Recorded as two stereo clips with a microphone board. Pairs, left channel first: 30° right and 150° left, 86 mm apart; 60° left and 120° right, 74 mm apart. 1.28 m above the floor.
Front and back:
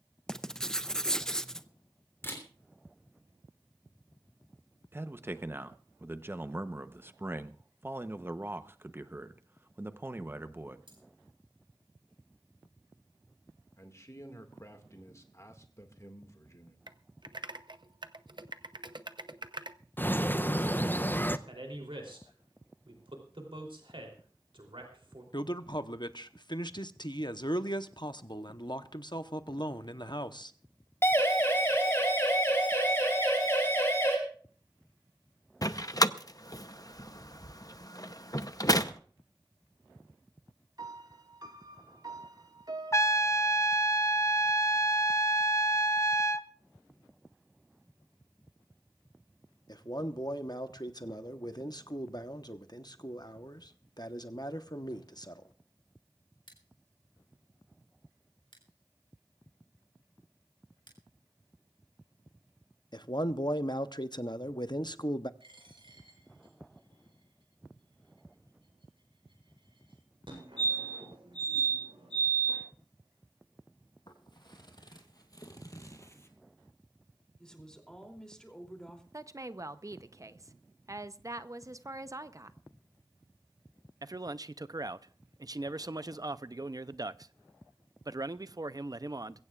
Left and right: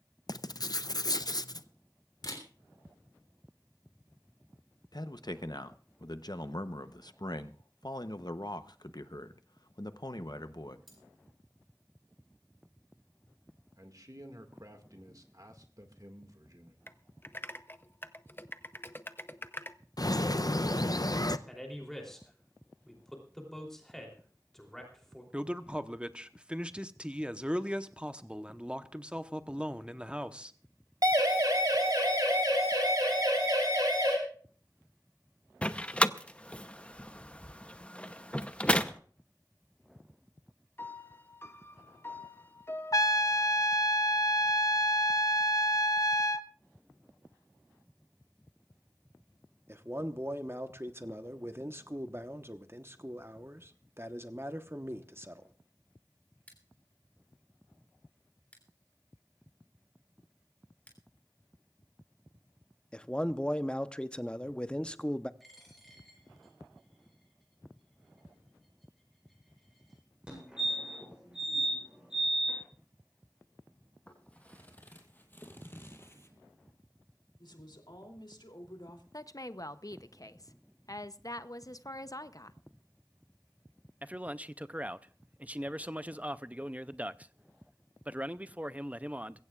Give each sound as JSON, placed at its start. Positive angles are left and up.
{"t": 0.3, "sound": "writing", "azimuth_deg": 50, "distance_m": 0.6}
{"t": 2.2, "sound": "a camera shutter", "azimuth_deg": 35, "distance_m": 3.5}
{"t": 4.9, "sound": "a man speaking", "azimuth_deg": 85, "distance_m": 0.8}
{"t": 10.9, "sound": "cutlery clinking", "azimuth_deg": 150, "distance_m": 5.0}
{"t": 13.8, "sound": "a man speaking", "azimuth_deg": -85, "distance_m": 1.9}
{"t": 16.9, "sound": "typing on a keyboard", "azimuth_deg": 120, "distance_m": 0.7}
{"t": 20.0, "sound": "a bird", "azimuth_deg": 35, "distance_m": 0.5}
{"t": 21.5, "sound": "a man speaking", "azimuth_deg": 145, "distance_m": 3.0}
{"t": 25.3, "sound": "a man speaking", "azimuth_deg": -45, "distance_m": 0.9}
{"t": 31.0, "sound": "a siren", "azimuth_deg": -90, "distance_m": 3.5}
{"t": 35.6, "sound": "a door slam", "azimuth_deg": -10, "distance_m": 0.7}
{"t": 40.8, "sound": "a piano", "azimuth_deg": 115, "distance_m": 1.1}
{"t": 42.9, "sound": "a trumpet", "azimuth_deg": 25, "distance_m": 0.6}
{"t": 49.7, "sound": "a man speaking", "azimuth_deg": -65, "distance_m": 1.0}
{"t": 56.5, "sound": "scissors", "azimuth_deg": -10, "distance_m": 3.5}
{"t": 62.9, "sound": "a man speaking", "azimuth_deg": -15, "distance_m": 0.7}
{"t": 65.4, "sound": "a dropped coin", "azimuth_deg": 150, "distance_m": 6.0}
{"t": 70.3, "sound": "a fire alarm", "azimuth_deg": 160, "distance_m": 8.0}
{"t": 74.1, "sound": "footsteps", "azimuth_deg": -15, "distance_m": 3.0}
{"t": 77.4, "sound": "a woman speaking", "azimuth_deg": 50, "distance_m": 3.0}
{"t": 79.1, "sound": "a woman speaking", "azimuth_deg": 100, "distance_m": 0.7}
{"t": 84.0, "sound": "a man speaking", "azimuth_deg": 175, "distance_m": 0.5}